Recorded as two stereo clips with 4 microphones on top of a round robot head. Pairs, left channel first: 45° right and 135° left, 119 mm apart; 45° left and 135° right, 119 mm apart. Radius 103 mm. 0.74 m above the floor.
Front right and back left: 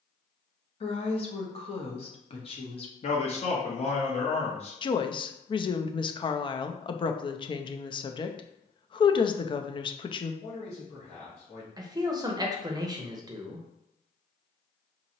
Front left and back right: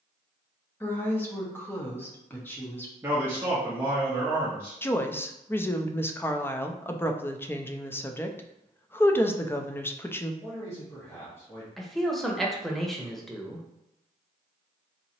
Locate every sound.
0.8 s a woman speaking: 20° right, 1.2 m
3.0 s a man speaking: 60° right, 0.9 m
4.8 s a woman speaking: 20° right, 0.5 m
10.4 s a man speaking: 20° right, 1.4 m
11.8 s a man speaking: 135° left, 1.0 m